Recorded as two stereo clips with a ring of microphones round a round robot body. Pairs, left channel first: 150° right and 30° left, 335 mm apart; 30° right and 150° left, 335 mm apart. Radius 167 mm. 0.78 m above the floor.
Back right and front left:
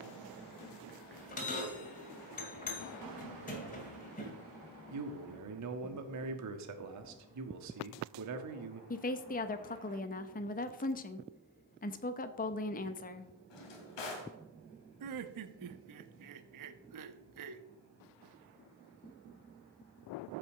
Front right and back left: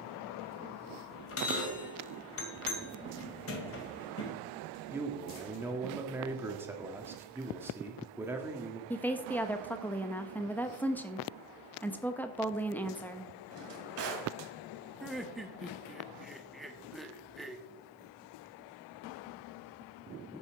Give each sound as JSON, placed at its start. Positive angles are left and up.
{"t": 1.1, "sound": "a bell", "azimuth_deg": -80, "distance_m": 2.0}
{"t": 4.9, "sound": "a man speaking", "azimuth_deg": 65, "distance_m": 1.5}
{"t": 8.9, "sound": "a woman speaking", "azimuth_deg": -110, "distance_m": 0.7}
{"t": 13.5, "sound": "a drawer", "azimuth_deg": -160, "distance_m": 2.5}
{"t": 15.0, "sound": "laughter", "azimuth_deg": 60, "distance_m": 1.0}